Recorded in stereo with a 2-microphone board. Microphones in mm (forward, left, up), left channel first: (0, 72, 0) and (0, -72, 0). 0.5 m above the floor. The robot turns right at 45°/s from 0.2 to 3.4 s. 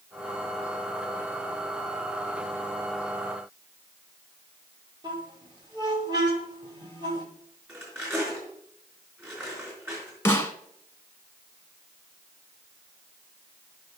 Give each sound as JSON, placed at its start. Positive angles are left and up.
{"t": 5.0, "sound": "a squeak", "side_deg": -30, "distance_m": 2.0}
{"t": 7.7, "sound": "cutlery clinking", "side_deg": -20, "distance_m": 4.5}
{"t": 10.2, "sound": "a snare drum", "side_deg": 15, "distance_m": 1.1}